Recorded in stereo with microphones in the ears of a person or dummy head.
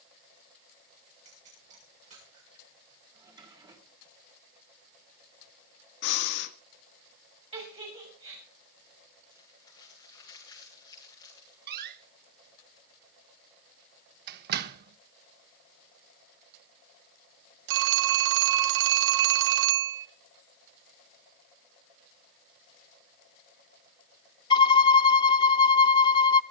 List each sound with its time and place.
1.2 s a pop: 40° right (ahead or behind), 7 m
3.1 s a drawer: 25° right (ahead or behind), 2.5 m
6.0 s breathing: 60° left (ahead or behind), 1.5 m
7.5 s a giggle: 35° right (ahead or behind), 6.5 m
9.3 s crumpling: 15° left (ahead or behind), 8 m
11.7 s a door slam: 55° right (ahead or behind), 1.0 m
17.7 s a phone ringing: 75° right (ahead or behind), 1.1 m
24.5 s a violin: 30° left (ahead or behind), 0.5 m